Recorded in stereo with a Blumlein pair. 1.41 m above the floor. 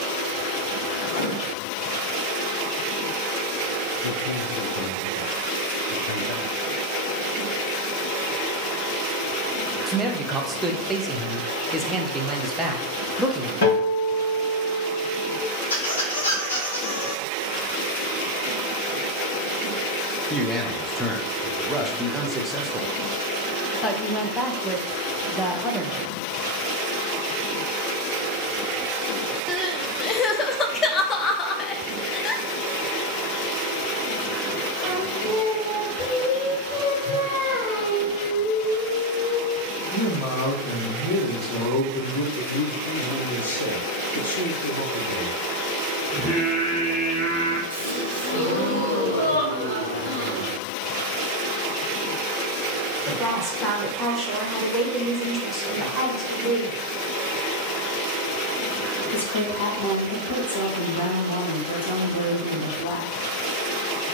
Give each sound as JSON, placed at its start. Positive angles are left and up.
{"t": 1.0, "sound": "writing", "azimuth_deg": 45, "distance_m": 0.7}
{"t": 4.0, "sound": "a man speaking", "azimuth_deg": 55, "distance_m": 0.7}
{"t": 9.9, "sound": "a man speaking", "azimuth_deg": -5, "distance_m": 0.8}
{"t": 13.6, "sound": "a guitar", "azimuth_deg": 50, "distance_m": 1.5}
{"t": 15.7, "sound": "a squeak", "azimuth_deg": 65, "distance_m": 1.5}
{"t": 20.3, "sound": "a man speaking", "azimuth_deg": -5, "distance_m": 0.8}
{"t": 23.7, "sound": "a woman speaking", "azimuth_deg": 10, "distance_m": 0.8}
{"t": 29.5, "sound": "crying", "azimuth_deg": 25, "distance_m": 0.5}
{"t": 34.8, "sound": "singing", "azimuth_deg": 15, "distance_m": 1.9}
{"t": 39.9, "sound": "a man speaking", "azimuth_deg": 40, "distance_m": 1.4}
{"t": 42.4, "sound": "a man speaking", "azimuth_deg": 65, "distance_m": 0.9}
{"t": 46.1, "sound": "singing", "azimuth_deg": 20, "distance_m": 1.7}
{"t": 47.7, "sound": "a gasp", "azimuth_deg": 65, "distance_m": 1.7}
{"t": 53.1, "sound": "a woman speaking", "azimuth_deg": 5, "distance_m": 1.5}
{"t": 59.1, "sound": "a woman speaking", "azimuth_deg": 65, "distance_m": 1.2}